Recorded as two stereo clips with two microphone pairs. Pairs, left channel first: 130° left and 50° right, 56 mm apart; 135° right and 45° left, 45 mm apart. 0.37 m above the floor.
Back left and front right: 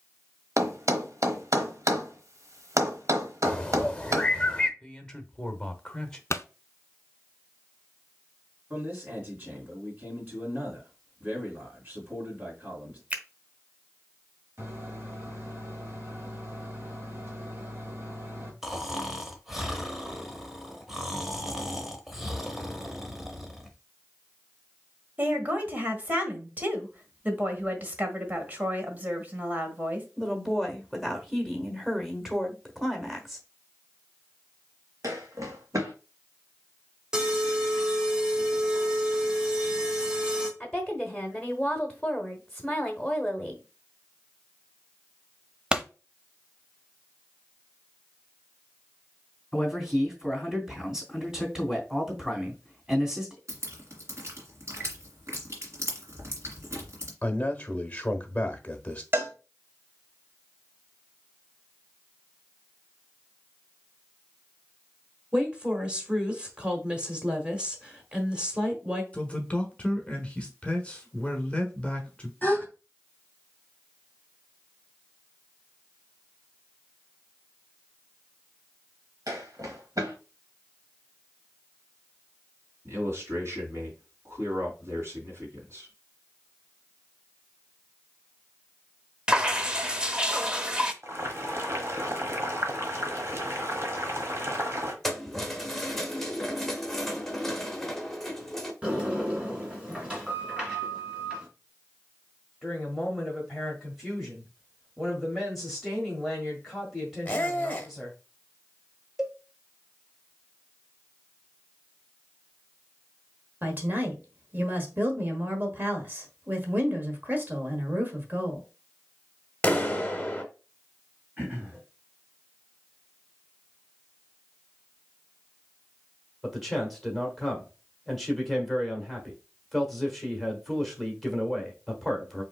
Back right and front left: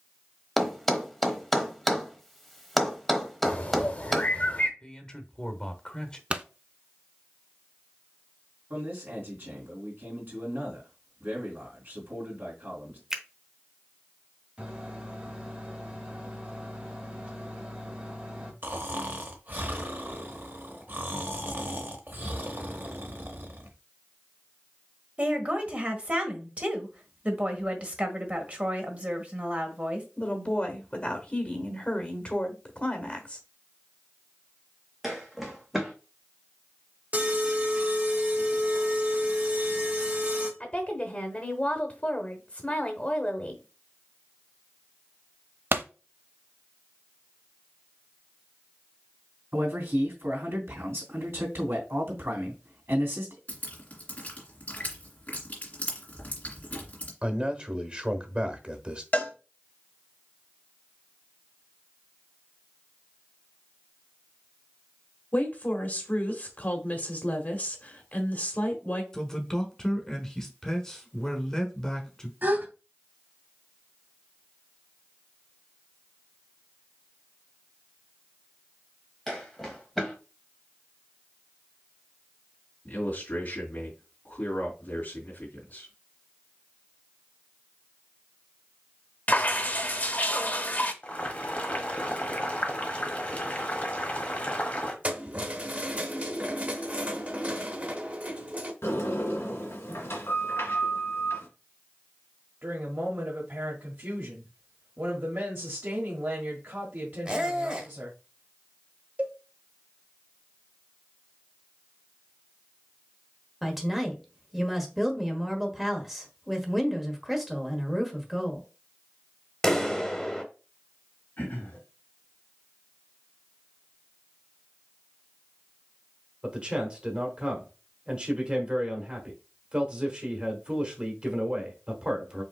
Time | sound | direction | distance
0.6 | a thud | 45° right | 0.9 m
3.4 | a bird | 170° right | 0.7 m
4.8 | a man speaking | straight behind | 0.8 m
6.3 | a pop | 105° left | 0.5 m
8.7 | a man speaking | 15° left | 2 m
13.1 | a finger snap | 15° right | 0.8 m
14.6 | a microwave | 10° right | 1.7 m
18.6 | snoring | 40° left | 0.9 m
25.2 | a woman speaking | 5° left | 1.4 m
30.2 | a woman speaking | 135° right | 1.2 m
35.0 | footsteps | 35° right | 1.4 m
37.1 | an alarm | 25° left | 1.4 m
40.6 | a woman speaking | 155° right | 1.0 m
45.7 | a pop | 25° left | 0.6 m
49.5 | a man speaking | 30° left | 3 m
53.5 | dripping | 80° right | 2 m
57.2 | a man speaking | 85° left | 1.0 m
59.1 | a cowbell | 85° right | 1.0 m
65.3 | a woman speaking | 110° right | 1.3 m
69.1 | a man speaking | 160° left | 1.3 m
72.4 | a gasp | 75° left | 2.5 m
79.3 | footsteps | 45° right | 1.9 m
82.8 | a man speaking | 80° right | 2 m
89.3 | dripping | 115° right | 0.6 m
91.0 | boiling | 80° right | 1.1 m
95.0 | keys jangling | 55° left | 0.9 m
98.8 | a sliding door | 120° right | 1.8 m
102.6 | a woman speaking | 40° left | 1.3 m
107.2 | a squeak | 90° left | 1.0 m
109.2 | a cowbell | 30° left | 0.8 m
113.6 | a woman speaking | 30° right | 1.2 m
119.6 | a clap | 155° left | 0.9 m
121.4 | throat clearing | 95° right | 3 m
126.4 | a man speaking | 50° left | 1.4 m